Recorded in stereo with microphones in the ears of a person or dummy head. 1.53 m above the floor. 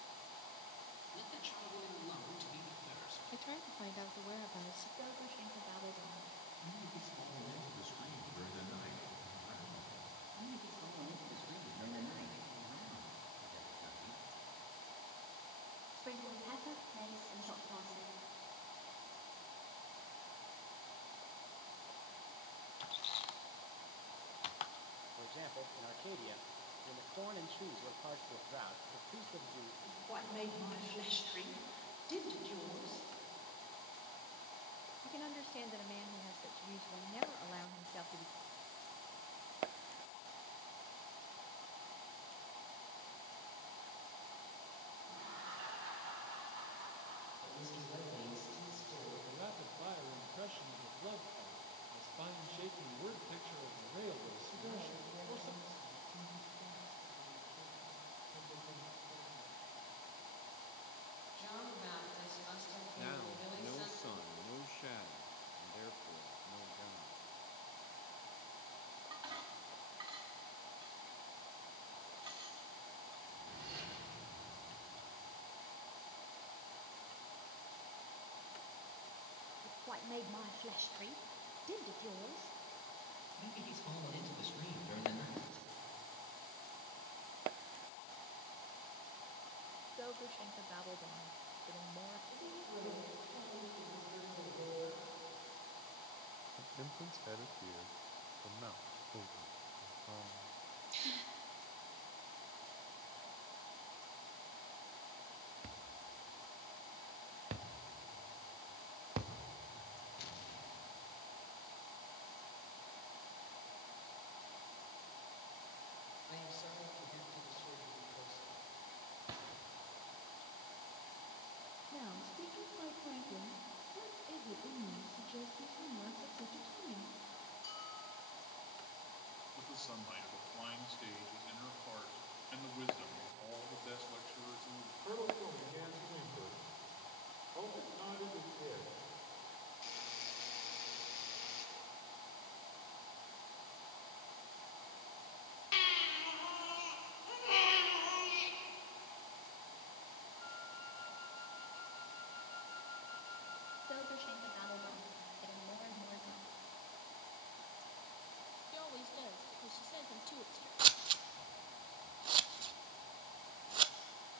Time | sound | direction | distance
1.1 | a man speaking | 40° left (ahead or behind) | 3.5 m
3.3 | a woman speaking | 25° left (ahead or behind) | 0.8 m
5.0 | a woman speaking | 50° right (ahead or behind) | 2 m
6.6 | a man speaking | 80° left | 4 m
10.4 | a man speaking | 65° right (ahead or behind) | 3 m
16.0 | a woman speaking | 10° right (ahead or behind) | 3.5 m
22.8 | a squeak | 30° left (ahead or behind) | 0.6 m
25.2 | a man speaking | 30° right (ahead or behind) | 1.3 m
29.8 | a woman speaking | 5° left (ahead or behind) | 5.5 m
35.0 | a woman speaking | 10° left (ahead or behind) | 0.9 m
45.0 | laughter | 75° right (ahead or behind) | 6.5 m
47.4 | a woman speaking | 20° left (ahead or behind) | 9.5 m
49.3 | a man speaking | 40° right (ahead or behind) | 2.0 m
54.5 | a woman speaking | 35° right (ahead or behind) | 2.5 m
61.4 | a woman speaking | 10° left (ahead or behind) | 8.5 m
63.0 | a man speaking | 55° left (ahead or behind) | 0.6 m
69.1 | dishes clattering | 25° right (ahead or behind) | 1.8 m
73.3 | a whoosh | 60° right (ahead or behind) | 5 m
79.6 | a woman speaking | 15° right (ahead or behind) | 1.2 m
83.4 | a man speaking | 45° left (ahead or behind) | 5 m
85.4 | writing | 10° left (ahead or behind) | 0.7 m
90.0 | a woman speaking | 10° right (ahead or behind) | 0.8 m
92.3 | a woman speaking | 85° right | 6.5 m
96.6 | a man speaking | 15° right (ahead or behind) | 0.6 m
100.9 | a gasp | 45° right (ahead or behind) | 1.6 m
105.6 | a thud | 40° right (ahead or behind) | 1.1 m
110.2 | an explosion | 55° left (ahead or behind) | 0.8 m
116.3 | a man speaking | 50° left (ahead or behind) | 5.5 m
119.3 | a gunshot | 20° right (ahead or behind) | 1.2 m
121.9 | a woman speaking | 5° right (ahead or behind) | 2 m
127.6 | a bell | 20° left (ahead or behind) | 4 m
129.6 | a man speaking | centre (ahead or behind) | 2.5 m
135.0 | a man speaking | 20° right (ahead or behind) | 4 m
139.8 | a buzzer | 60° left (ahead or behind) | 5.5 m
145.7 | a baby crying | 75° left (ahead or behind) | 3.5 m
150.4 | a flute | 15° left (ahead or behind) | 0.6 m
153.9 | a woman speaking | 55° left (ahead or behind) | 3 m
158.7 | a woman speaking | 25° left (ahead or behind) | 1.7 m
160.8 | scissors | 35° right (ahead or behind) | 0.6 m